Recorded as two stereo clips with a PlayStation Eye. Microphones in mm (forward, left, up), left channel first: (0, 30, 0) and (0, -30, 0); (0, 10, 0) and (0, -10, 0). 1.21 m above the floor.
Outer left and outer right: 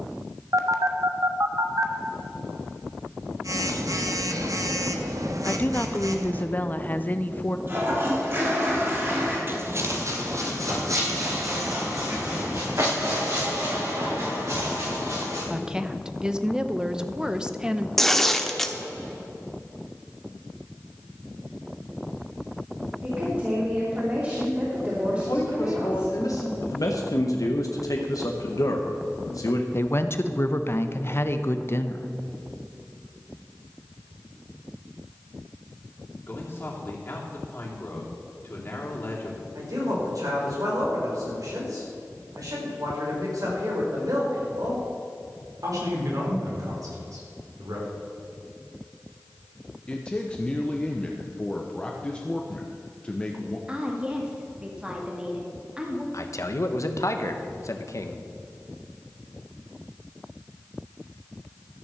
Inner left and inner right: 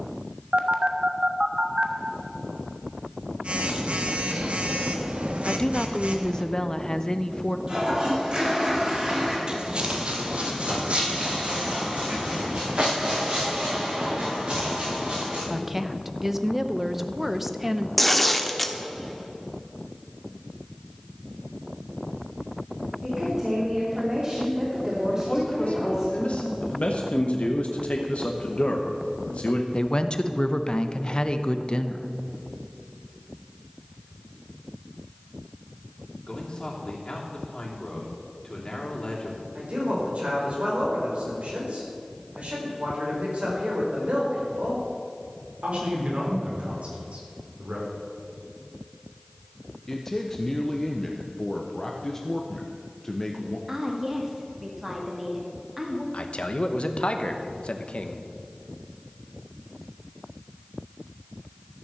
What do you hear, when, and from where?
0.5 s a phone buzzing: 70° right (ahead or behind), 1.0 m
5.5 s a woman speaking: 30° left (ahead or behind), 0.6 m
7.7 s a toilet flushing: 45° right (ahead or behind), 4 m
9.5 s footsteps: 40° right (ahead or behind), 1.5 m; by 15.4 s 65° right (ahead or behind), 8 m
15.5 s a woman speaking: 15° right (ahead or behind), 0.7 m
18.0 s tearing paper: 5° left (ahead or behind), 0.9 m
23.0 s a woman speaking: 35° right (ahead or behind), 3 m
25.1 s a woman speaking: 75° left (ahead or behind), 2.5 m
26.6 s a man speaking: 70° left (ahead or behind), 1.0 m
29.7 s a woman speaking: 45° left (ahead or behind), 0.8 m
36.3 s a man speaking: 40° left (ahead or behind), 3 m
39.5 s a man speaking: 80° right, 5 m
45.6 s a man speaking: 75° right (ahead or behind), 4 m
49.9 s a man speaking: 20° left (ahead or behind), 0.9 m
53.7 s a woman speaking: 15° right (ahead or behind), 1.8 m
56.1 s a man speaking: 60° left (ahead or behind), 1.0 m